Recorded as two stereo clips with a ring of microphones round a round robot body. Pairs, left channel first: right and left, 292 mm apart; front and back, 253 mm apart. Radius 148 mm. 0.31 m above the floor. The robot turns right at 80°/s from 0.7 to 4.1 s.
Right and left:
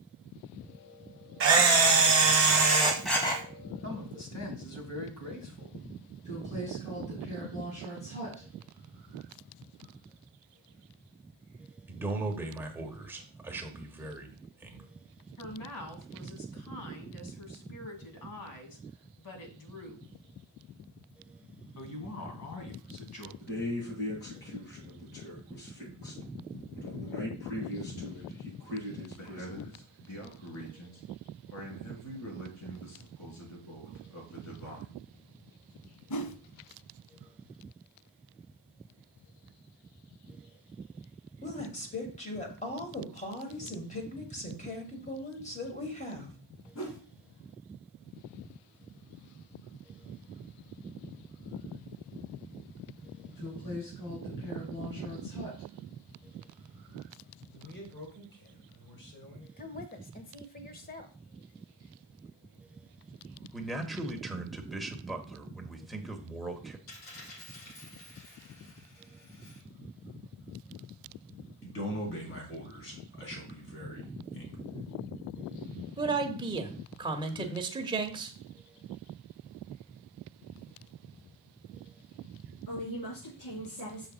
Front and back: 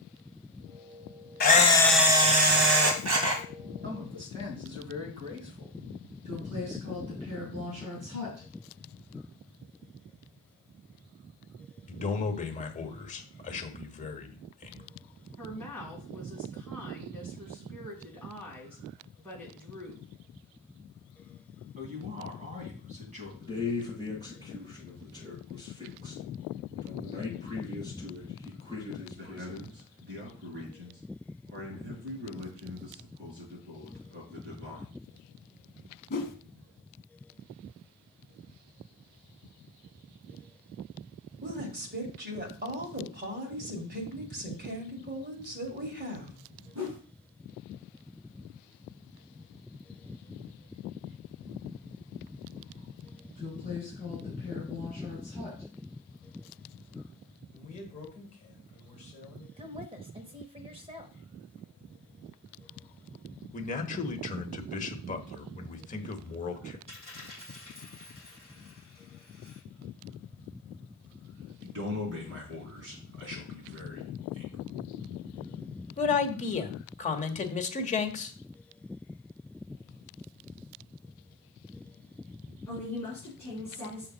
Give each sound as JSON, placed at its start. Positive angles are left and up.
{"t": 1.4, "sound": "a camera shutter", "azimuth_deg": 45, "distance_m": 1.8}
{"t": 3.8, "sound": "a man speaking", "azimuth_deg": -135, "distance_m": 3.0}
{"t": 6.2, "sound": "a woman speaking", "azimuth_deg": -155, "distance_m": 3.5}
{"t": 11.9, "sound": "a man speaking", "azimuth_deg": 15, "distance_m": 1.2}
{"t": 15.4, "sound": "a woman speaking", "azimuth_deg": -85, "distance_m": 2.5}
{"t": 21.8, "sound": "a woman speaking", "azimuth_deg": -115, "distance_m": 3.0}
{"t": 23.4, "sound": "a man speaking", "azimuth_deg": -105, "distance_m": 6.0}
{"t": 29.1, "sound": "a man speaking", "azimuth_deg": -125, "distance_m": 3.5}
{"t": 36.1, "sound": "a whoosh", "azimuth_deg": -60, "distance_m": 0.8}
{"t": 41.4, "sound": "a woman speaking", "azimuth_deg": -145, "distance_m": 1.9}
{"t": 46.8, "sound": "a whoosh", "azimuth_deg": -130, "distance_m": 4.5}
{"t": 53.4, "sound": "a woman speaking", "azimuth_deg": -65, "distance_m": 4.0}
{"t": 57.5, "sound": "a man speaking", "azimuth_deg": -55, "distance_m": 2.0}
{"t": 59.6, "sound": "a woman speaking", "azimuth_deg": -125, "distance_m": 1.1}
{"t": 63.5, "sound": "a man speaking", "azimuth_deg": 0, "distance_m": 1.0}
{"t": 66.9, "sound": "a dropped coin", "azimuth_deg": -110, "distance_m": 6.0}
{"t": 71.6, "sound": "a man speaking", "azimuth_deg": -135, "distance_m": 3.0}
{"t": 76.0, "sound": "a man speaking", "azimuth_deg": 30, "distance_m": 1.1}
{"t": 82.7, "sound": "a woman speaking", "azimuth_deg": -80, "distance_m": 4.0}